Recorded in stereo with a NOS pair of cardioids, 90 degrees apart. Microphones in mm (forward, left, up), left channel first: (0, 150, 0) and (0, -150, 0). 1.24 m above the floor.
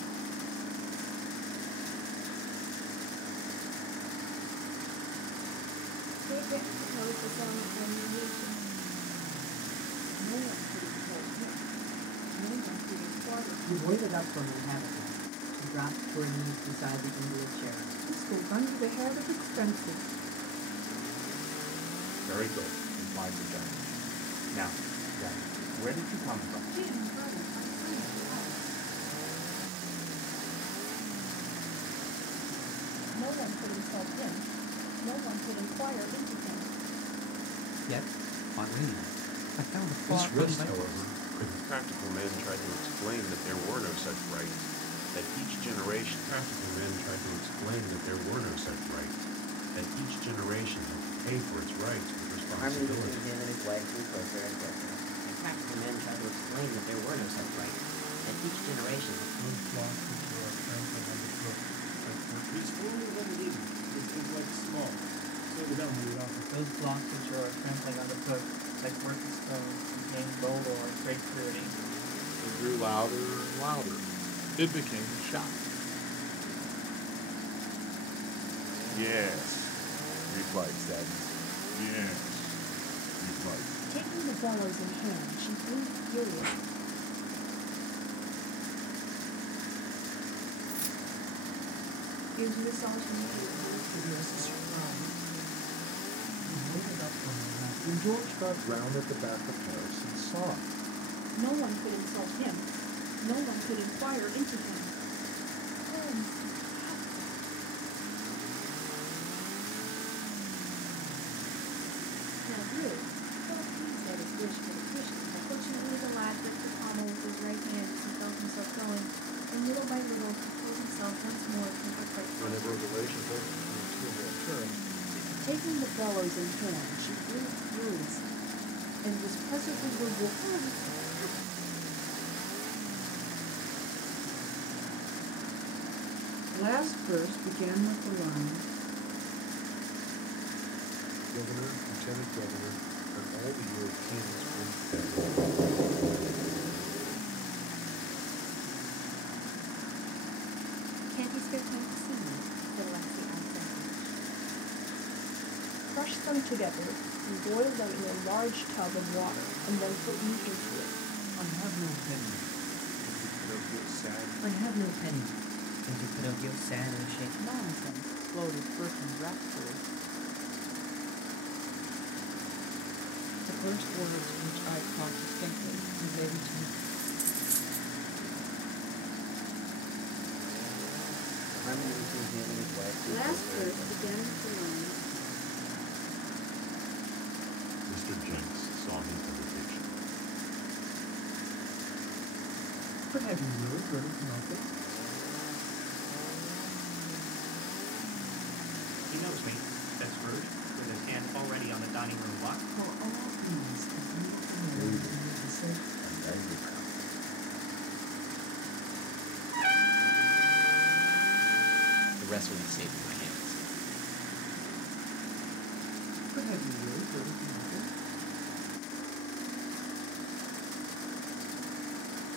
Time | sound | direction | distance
6.3 | a woman speaking | 65° right | 1.0 m
10.2 | a woman speaking | 60° right | 1.6 m
13.7 | a man speaking | 45° right | 1.1 m
18.1 | a woman speaking | 55° right | 0.7 m
22.3 | a man speaking | 5° right | 0.9 m
26.7 | a woman speaking | 35° right | 1.9 m
33.1 | a woman speaking | 15° left | 1.3 m
37.9 | a man speaking | 70° left | 0.6 m
40.1 | a man speaking | 55° right | 1.5 m
41.7 | a man speaking | 5° left | 0.9 m
46.3 | a man speaking | 45° right | 1.7 m
52.5 | a man speaking | 10° left | 0.9 m
55.4 | a man speaking | 70° right | 0.9 m
59.4 | a man speaking | 40° right | 1.9 m
62.5 | a man speaking | 55° right | 1.8 m
66.5 | a man speaking | 70° right | 1.1 m
72.4 | a man speaking | straight ahead | 0.7 m
78.9 | a man speaking | 10° right | 0.5 m
81.7 | a man speaking | 45° left | 0.8 m
83.9 | a woman speaking | 30° left | 0.9 m
86.4 | a whoosh | 35° right | 1.9 m
90.7 | keys jangling | 25° right | 1.2 m
92.3 | a woman speaking | 50° right | 1.7 m
96.5 | a man speaking | 35° right | 2 m
97.8 | a man speaking | 20° right | 0.7 m
101.3 | a woman speaking | 55° right | 1.5 m
105.8 | a woman speaking | 25° left | 0.8 m
112.5 | a woman speaking | 45° right | 1.2 m
115.5 | a woman speaking | 35° right | 0.9 m
122.4 | a man speaking | 5° right | 1.2 m
125.4 | a woman speaking | 10° right | 1.0 m
130.4 | a woman speaking | 40° right | 0.9 m
136.5 | a woman speaking | 45° right | 0.8 m
141.3 | a man speaking | 25° right | 1.4 m
144.9 | knocking | 10° right | 0.5 m
151.1 | a woman speaking | 35° right | 1.1 m
155.9 | a woman speaking | 30° left | 0.9 m
161.4 | a man speaking | 10° right | 0.9 m
164.4 | a man speaking | 35° left | 1.3 m
167.4 | a woman speaking | 5° left | 0.5 m
173.5 | a woman speaking | 40° left | 0.7 m
176.8 | a dropped coin | 35° right | 1.6 m
181.5 | a man speaking | 10° right | 1.0 m
183.1 | a woman speaking | 35° left | 1.2 m
187.9 | a man speaking | 25° right | 1.3 m
193.1 | a woman speaking | 30° right | 1.7 m
199.1 | a man speaking | 65° right | 1.4 m
202.8 | a woman speaking | 50° right | 1.5 m
204.8 | a man speaking | 45° left | 0.6 m
209.5 | a trumpet | 40° right | 1.9 m
212.2 | a man speaking | 5° left | 0.9 m
216.3 | a woman speaking | 60° right | 1.6 m